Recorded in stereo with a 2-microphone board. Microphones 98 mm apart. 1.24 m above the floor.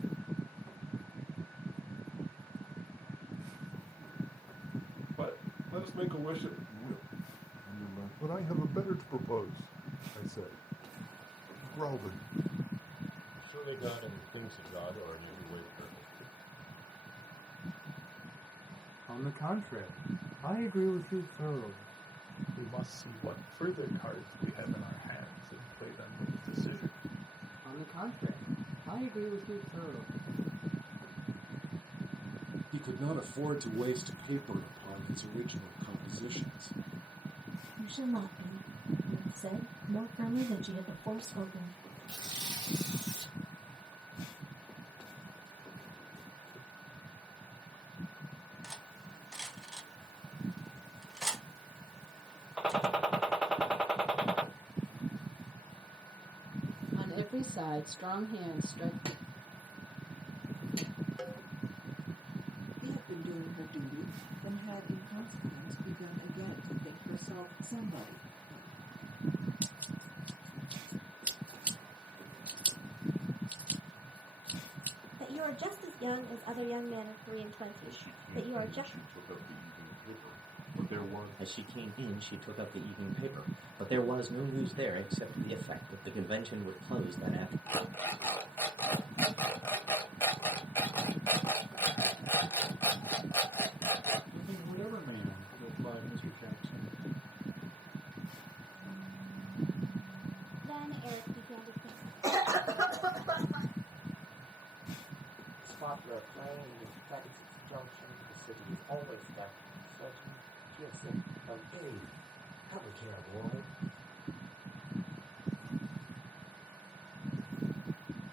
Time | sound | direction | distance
5.2 | a man speaking | 80° right | 1.4 m
6.7 | a man speaking | 40° left (ahead or behind) | 0.6 m
8.2 | a man speaking | 35° left (ahead or behind) | 0.5 m
13.4 | a man speaking | 55° left (ahead or behind) | 0.8 m
19.1 | a man speaking | 25° left (ahead or behind) | 0.9 m
22.6 | a man speaking | 40° left (ahead or behind) | 0.8 m
27.6 | a man speaking | 50° right (ahead or behind) | 1.5 m
32.7 | a man speaking | 60° right (ahead or behind) | 0.7 m
37.8 | a woman speaking | 85° right | 1.3 m
42.1 | tearing paper | 50° right (ahead or behind) | 1.1 m
48.6 | cutlery clinking | 5° right (ahead or behind) | 0.6 m
52.6 | a gunshot | 10° right (ahead or behind) | 0.5 m
57.0 | a woman speaking | 50° right (ahead or behind) | 0.7 m
59.0 | chopping | 65° right (ahead or behind) | 1.2 m
61.2 | a cowbell | centre (ahead or behind) | 0.5 m
62.8 | a woman speaking | 55° right (ahead or behind) | 2 m
69.6 | scissors | 10° right (ahead or behind) | 1.5 m
75.2 | a woman speaking | 75° right (ahead or behind) | 0.8 m
77.8 | a man speaking | 80° right | 1.2 m
81.4 | a man speaking | 60° right (ahead or behind) | 0.9 m
87.7 | an alarm clock | 20° left (ahead or behind) | 0.7 m
94.3 | a man speaking | 60° right (ahead or behind) | 2 m
98.8 | a pop | 45° right (ahead or behind) | 1.1 m
100.6 | a woman speaking | 55° right (ahead or behind) | 0.9 m
102.2 | a cough | 35° right (ahead or behind) | 0.9 m
105.6 | a woman speaking | 65° right (ahead or behind) | 1.3 m
111.7 | a man speaking | 70° right (ahead or behind) | 2 m